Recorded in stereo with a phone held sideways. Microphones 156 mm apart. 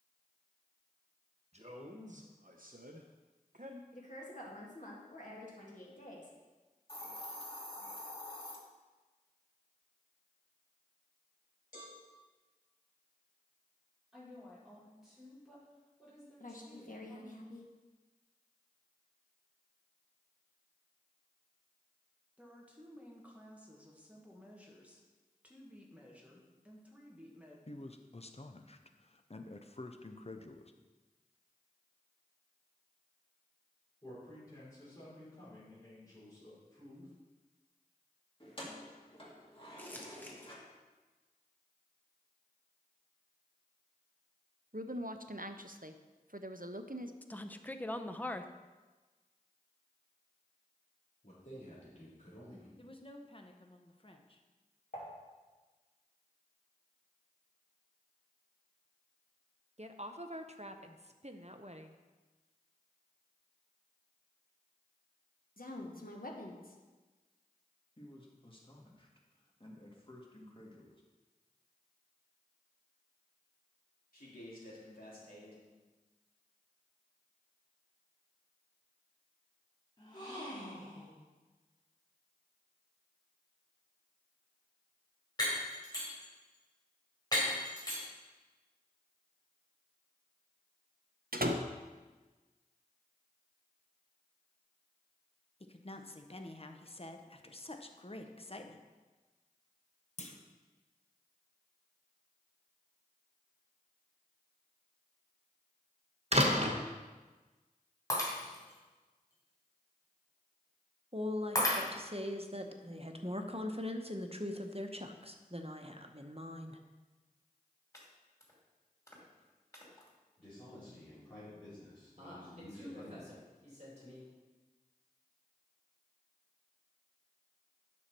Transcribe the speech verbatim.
Jones, I said. Ken. It occurs about once a month or every twenty-eight days. I know I oughtn't to, but what is there But I should be very unhappy. There are two main classes of simple measures, two-beat measure and three-beat measure. He was astonished, and at first incredulous. For pretenses are becoming angels of truth. Reuben watched him anxiously, for there was a look in his staunch cricket on the hearth. What they had to do could only be... There was no panic among the French. Get off of our trap and spin that wedding. Zounds, my weapons! He was astonished, and at first incredulous. She gazed at him fascinated. He could not sleep anyhow, he said, after such great excitement. All I've got to say is that they had more confidence in the truth of their chucks than I have in mine. Dishonesty in private business. Ah, it's you, Professor, he said to me.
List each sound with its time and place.
1.5 s a man speaking: 45° right (ahead or behind), 1.2 m
3.9 s a woman speaking: 60° left (ahead or behind), 2 m
6.9 s a hiss: 35° left (ahead or behind), 1.8 m
11.7 s a cowbell: 75° left (ahead or behind), 3 m
14.1 s a woman speaking: 5° right (ahead or behind), 5 m
16.4 s a woman speaking: 65° left (ahead or behind), 1.4 m
22.4 s a woman speaking: 10° right (ahead or behind), 1.6 m
27.7 s a man speaking: 45° left (ahead or behind), 0.7 m
34.0 s a man speaking: 20° left (ahead or behind), 4.5 m
38.4 s keys jangling: 35° left (ahead or behind), 1.8 m
39.8 s crumpling: 10° left (ahead or behind), 1.2 m
44.7 s a woman speaking: 70° right (ahead or behind), 0.6 m
47.2 s a woman speaking: 10° left (ahead or behind), 0.5 m
51.2 s a man speaking: 55° left (ahead or behind), 3.5 m
52.8 s a woman speaking: 35° left (ahead or behind), 1.0 m
54.9 s dishes clattering: 65° left (ahead or behind), 2.5 m
59.8 s a woman speaking: 45° right (ahead or behind), 0.7 m
65.6 s a woman speaking: 75° left (ahead or behind), 1.3 m
68.0 s a man speaking: 35° left (ahead or behind), 1.6 m
74.1 s a man speaking: 75° left (ahead or behind), 3 m
80.0 s a gasp: 30° left (ahead or behind), 2.5 m
85.4 s breaking glass: 30° left (ahead or behind), 4 m
91.3 s a door slam: 80° right, 0.7 m
95.6 s a woman speaking: 40° left (ahead or behind), 0.8 m
100.2 s a clunk: 50° left (ahead or behind), 0.9 m
106.3 s a door slam: 45° right (ahead or behind), 1.0 m
108.1 s breaking glass: 25° left (ahead or behind), 2.5 m
111.1 s a woman speaking: 40° right (ahead or behind), 0.8 m
117.9 s chopping: 20° left (ahead or behind), 2.5 m
120.4 s a man speaking: 10° left (ahead or behind), 4.5 m
122.2 s a man speaking: 50° right (ahead or behind), 2.5 m